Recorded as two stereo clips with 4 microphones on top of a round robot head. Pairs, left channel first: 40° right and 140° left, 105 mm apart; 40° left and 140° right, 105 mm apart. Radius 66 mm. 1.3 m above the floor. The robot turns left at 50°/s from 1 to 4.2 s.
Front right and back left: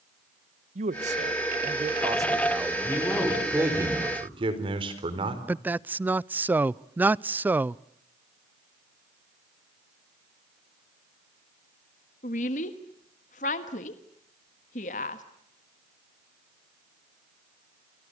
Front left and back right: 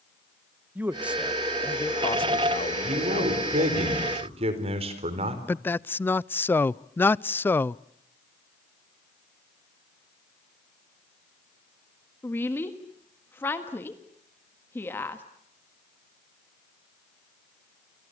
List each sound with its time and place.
0.8 s a man speaking: 140° left, 1.4 m; by 3.8 s straight ahead, 1.4 m
2.8 s a man speaking: 110° right, 4.5 m; by 5.4 s 175° right, 4.5 m
5.5 s a man speaking: 85° left, 0.5 m
12.2 s a woman speaking: 35° right, 1.6 m